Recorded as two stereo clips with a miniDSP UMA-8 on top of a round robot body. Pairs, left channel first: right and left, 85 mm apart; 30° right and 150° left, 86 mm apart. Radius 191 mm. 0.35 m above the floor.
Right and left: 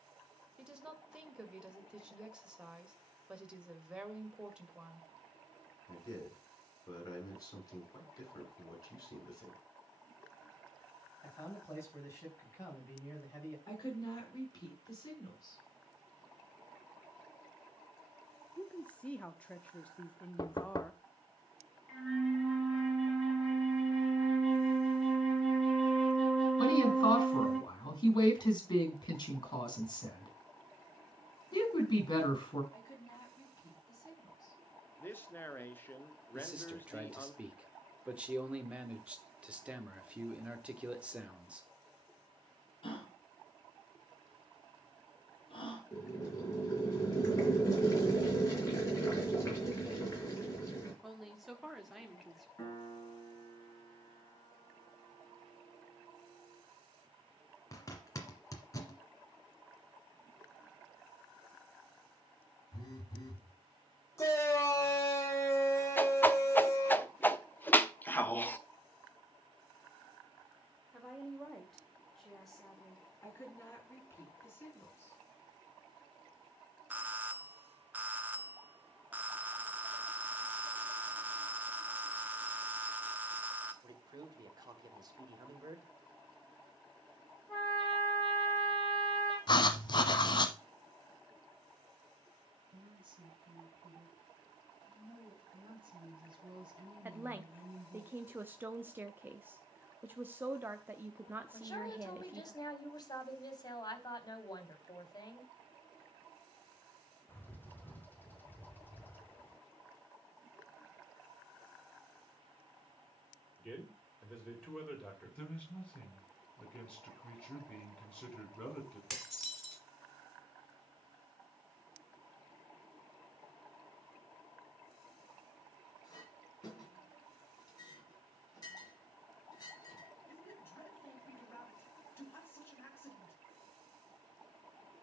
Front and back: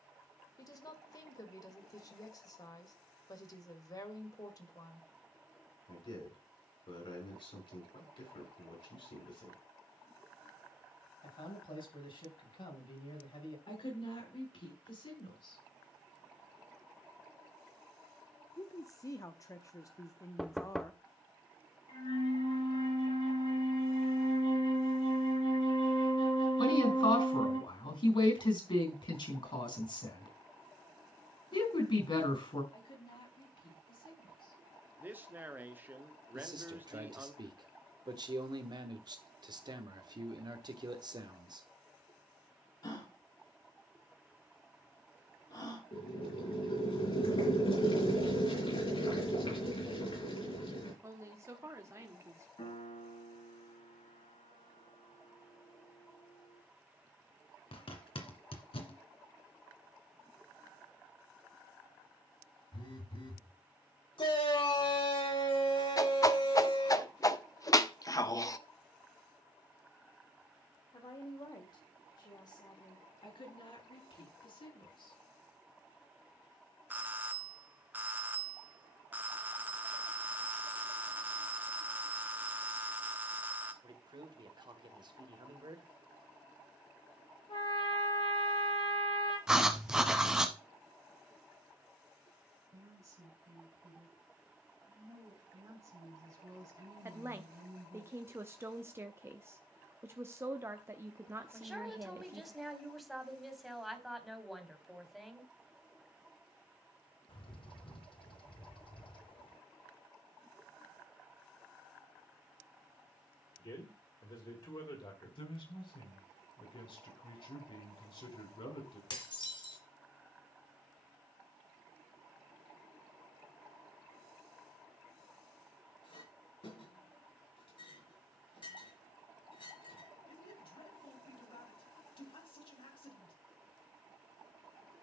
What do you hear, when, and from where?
0.6 s a woman speaking: 10° left, 2 m
5.9 s a man speaking: 40° right, 6 m
11.2 s a man speaking: 30° right, 5 m
13.7 s a woman speaking: 40° right, 5.5 m
18.6 s a woman speaking: 25° right, 1.0 m
20.4 s knocking: 115° right, 0.7 m
21.9 s a flute: 5° right, 3.5 m
26.6 s a woman speaking: 55° right, 4.5 m
32.7 s a woman speaking: 45° right, 5 m
35.0 s a man speaking: 150° right, 1.4 m
36.3 s a man speaking: 165° left, 1.3 m
42.8 s a gasp: 70° right, 2.5 m
45.9 s boiling: 35° right, 5 m
51.0 s a woman speaking: 175° left, 1.7 m
52.6 s a piano: 35° right, 4 m
57.7 s a zipper: 40° right, 2 m
62.7 s a phone buzzing: 50° right, 3.5 m
64.2 s a shout: 35° right, 3.5 m
66.0 s a whoosh: 35° right, 1.1 m
70.9 s a woman speaking: 5° right, 3 m
73.2 s a woman speaking: 30° right, 7 m
76.9 s a doorbell: 120° left, 1.6 m
83.8 s a man speaking: 125° left, 2 m
87.5 s a trumpet: 10° right, 4.5 m
89.5 s writing: 125° right, 0.7 m
92.7 s a woman speaking: 105° left, 3 m
97.0 s a woman speaking: 130° left, 1.1 m
101.5 s a woman speaking: 120° right, 2.5 m
107.3 s a bird: 25° right, 1.6 m
113.6 s a man speaking: 10° right, 2.5 m
115.2 s a man speaking: 15° right, 5 m
119.1 s dishes clattering: 5° right, 3 m
126.0 s a clink: 45° right, 6.5 m
130.3 s a man speaking: 30° right, 3.5 m